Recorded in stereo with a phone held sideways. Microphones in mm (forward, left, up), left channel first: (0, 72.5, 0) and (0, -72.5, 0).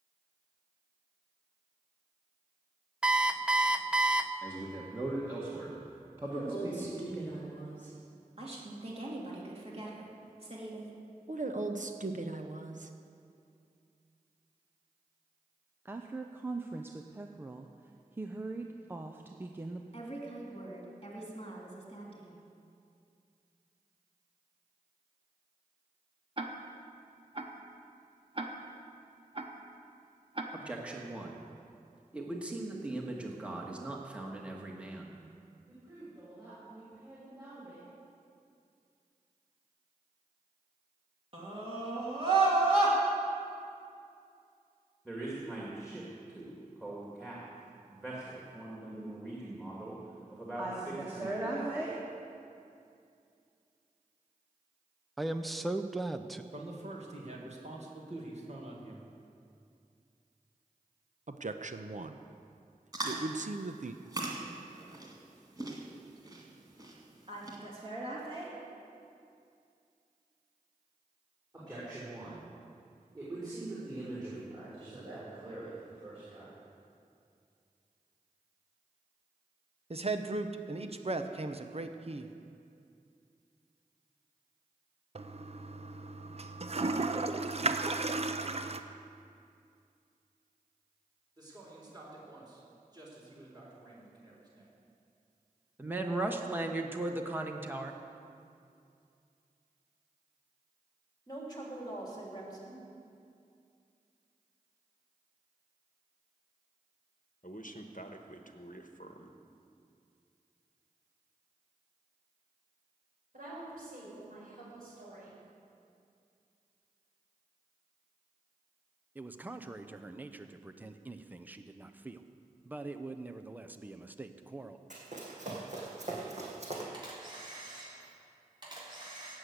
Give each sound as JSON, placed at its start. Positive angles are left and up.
{"t": 3.0, "sound": "an alarm clock", "side_deg": -5, "distance_m": 0.6}
{"t": 4.4, "sound": "a man speaking", "side_deg": -15, "distance_m": 1.6}
{"t": 6.2, "sound": "a woman speaking", "side_deg": 15, "distance_m": 5.0}
{"t": 8.4, "sound": "a woman speaking", "side_deg": -45, "distance_m": 2.5}
{"t": 11.3, "sound": "a woman speaking", "side_deg": -60, "distance_m": 1.1}
{"t": 15.8, "sound": "a woman speaking", "side_deg": -15, "distance_m": 0.6}
{"t": 19.9, "sound": "a woman speaking", "side_deg": 40, "distance_m": 3.0}
{"t": 26.4, "sound": "ticking", "side_deg": -40, "distance_m": 1.0}
{"t": 30.5, "sound": "a man speaking", "side_deg": -10, "distance_m": 1.4}
{"t": 35.7, "sound": "a woman speaking", "side_deg": -20, "distance_m": 5.5}
{"t": 41.3, "sound": "a scream", "side_deg": -40, "distance_m": 2.5}
{"t": 45.0, "sound": "a man speaking", "side_deg": -5, "distance_m": 2.0}
{"t": 50.6, "sound": "a woman speaking", "side_deg": -15, "distance_m": 1.9}
{"t": 55.2, "sound": "a man speaking", "side_deg": 0, "distance_m": 0.5}
{"t": 56.5, "sound": "a man speaking", "side_deg": -50, "distance_m": 2.0}
{"t": 61.3, "sound": "a man speaking", "side_deg": -55, "distance_m": 0.6}
{"t": 62.9, "sound": "chewing", "side_deg": -25, "distance_m": 2.0}
{"t": 67.3, "sound": "a woman speaking", "side_deg": -35, "distance_m": 3.0}
{"t": 71.5, "sound": "a man speaking", "side_deg": -30, "distance_m": 5.5}
{"t": 74.5, "sound": "a man speaking", "side_deg": -45, "distance_m": 5.5}
{"t": 79.9, "sound": "a man speaking", "side_deg": -45, "distance_m": 0.8}
{"t": 85.2, "sound": "a toilet flushing", "side_deg": -45, "distance_m": 0.6}
{"t": 91.4, "sound": "a man speaking", "side_deg": -30, "distance_m": 4.0}
{"t": 95.8, "sound": "a woman speaking", "side_deg": -15, "distance_m": 1.0}
{"t": 101.3, "sound": "a woman speaking", "side_deg": 25, "distance_m": 3.5}
{"t": 107.4, "sound": "a man speaking", "side_deg": 65, "distance_m": 1.0}
{"t": 113.3, "sound": "a woman speaking", "side_deg": -70, "distance_m": 6.0}
{"t": 119.2, "sound": "a man speaking", "side_deg": -10, "distance_m": 0.6}
{"t": 124.9, "sound": "running footsteps", "side_deg": -60, "distance_m": 4.0}
{"t": 126.9, "sound": "a camera shutter", "side_deg": -30, "distance_m": 4.0}